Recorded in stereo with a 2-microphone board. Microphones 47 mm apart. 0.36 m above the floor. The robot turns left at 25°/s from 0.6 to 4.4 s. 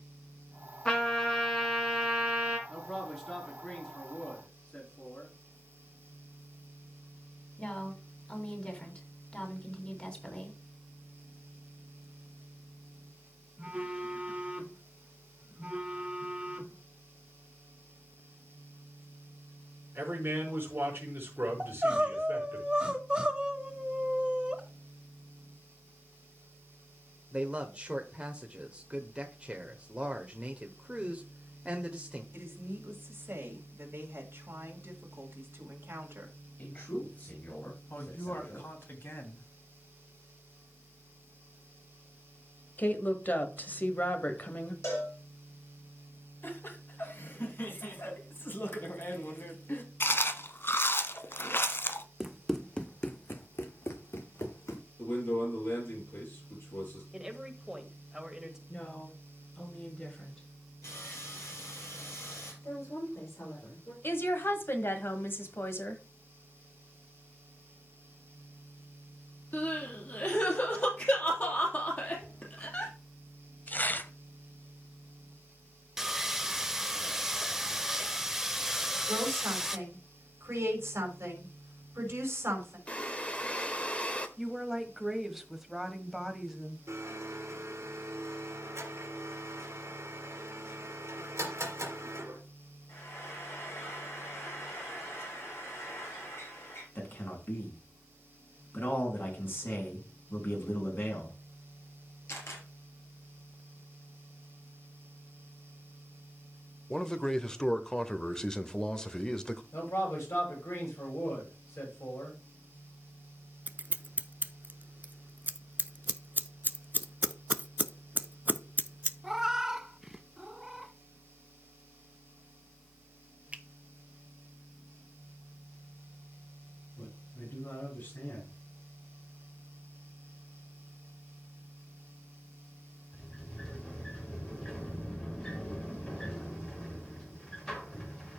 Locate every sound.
0.8 s a trumpet: 20° left, 2.5 m; by 2.6 s 20° right, 2.5 m
2.7 s a man speaking: straight behind, 3.5 m; by 5.3 s 140° left, 3.5 m
7.6 s a woman speaking: 25° left (ahead or behind), 3 m
13.6 s a phone buzzing: 25° right (ahead or behind), 2 m
19.9 s a man speaking: 45° right (ahead or behind), 4.5 m
21.6 s crying: 20° right (ahead or behind), 1.6 m
27.3 s a man speaking: 25° right (ahead or behind), 1.1 m
32.3 s a woman speaking: 55° right (ahead or behind), 2 m
36.6 s a man speaking: 40° left (ahead or behind), 5 m
37.9 s a man speaking: 55° left (ahead or behind), 3 m
42.8 s a woman speaking: 40° left (ahead or behind), 1.3 m
44.8 s a cowbell: 75° left (ahead or behind), 5.5 m
46.4 s laughter: 50° left (ahead or behind), 2.5 m
50.0 s chewing: 55° left (ahead or behind), 0.7 m
52.2 s running footsteps: 10° right (ahead or behind), 1.0 m; by 54.8 s 80° left, 2 m
55.0 s a man speaking: 60° left (ahead or behind), 7 m
57.1 s a man speaking: 10° right (ahead or behind), 1.7 m
58.7 s a woman speaking: 35° left (ahead or behind), 3.5 m
60.8 s sawing: 70° left (ahead or behind), 3.5 m
62.6 s a woman speaking: 65° left (ahead or behind), 7.5 m
64.0 s a woman speaking: 60° left (ahead or behind), 1.6 m
69.5 s crying: 35° left (ahead or behind), 2.5 m
73.7 s tearing paper: 40° left (ahead or behind), 0.7 m
76.0 s sawing: 5° right (ahead or behind), 0.7 m
79.1 s a woman speaking: 65° right (ahead or behind), 4.5 m
82.9 s breathing: 30° left (ahead or behind), 1.1 m
84.4 s a woman speaking: 5° right (ahead or behind), 1.7 m
86.9 s a blender: 85° right, 2 m
92.9 s frying: 70° left (ahead or behind), 5.5 m
97.0 s a man speaking: 50° left (ahead or behind), 3.5 m
102.3 s a camera shutter: 75° left (ahead or behind), 3 m
106.9 s a man speaking: 15° left (ahead or behind), 0.9 m
109.7 s a man speaking: 75° left (ahead or behind), 6 m
113.7 s scissors: 40° right (ahead or behind), 0.6 m
119.2 s a cat meowing: 10° right (ahead or behind), 0.5 m
123.5 s a finger snap: 25° right (ahead or behind), 0.9 m
127.0 s a man speaking: 40° left (ahead or behind), 6.5 m
133.1 s a sliding door: 20° left (ahead or behind), 3 m